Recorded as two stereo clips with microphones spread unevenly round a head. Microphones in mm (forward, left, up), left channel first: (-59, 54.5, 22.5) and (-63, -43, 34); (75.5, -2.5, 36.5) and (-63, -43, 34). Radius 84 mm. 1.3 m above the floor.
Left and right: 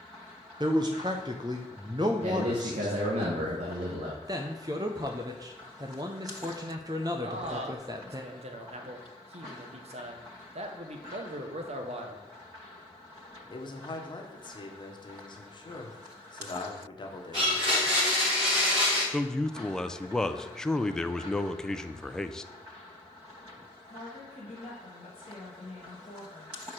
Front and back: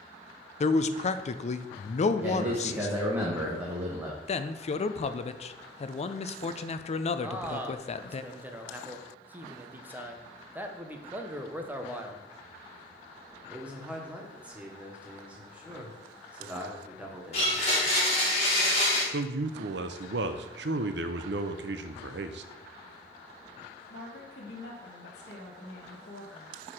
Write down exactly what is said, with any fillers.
There was practically no water. It is because I remember but a little of. Then Fyodor Pavlovich had one misfortune after another to put up with that day. General Apple, heaving a deep sigh. That would be plunder worth our while. It was a hard life at sea in those days, I'm sure. Survived through double days. Though youthful as he was, surely there was no occasion for haste. Margaret could do nothing but stay up and make him for her.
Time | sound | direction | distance
0.6 | a man speaking | 30° right | 0.5 m
2.2 | a man speaking | 85° right | 1.1 m
4.3 | a man speaking | 30° right | 0.5 m
7.2 | a man speaking | 85° right | 0.9 m
13.5 | a man speaking | 115° left | 1.2 m
17.3 | a blender | 30° right | 3.5 m
19.1 | a man speaking | 175° left | 0.5 m
23.9 | a woman speaking | 40° left | 1.6 m